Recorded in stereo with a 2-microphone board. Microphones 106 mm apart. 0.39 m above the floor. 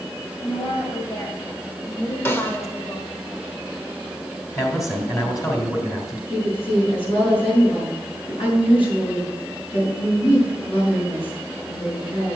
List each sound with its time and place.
0.4 s a woman speaking: 35° left (ahead or behind), 2.5 m; by 3.1 s 25° left (ahead or behind), 1.3 m
2.2 s a snare drum: 25° left (ahead or behind), 1.1 m
4.5 s a man speaking: 30° left (ahead or behind), 3 m
6.3 s a woman speaking: 60° left (ahead or behind), 5 m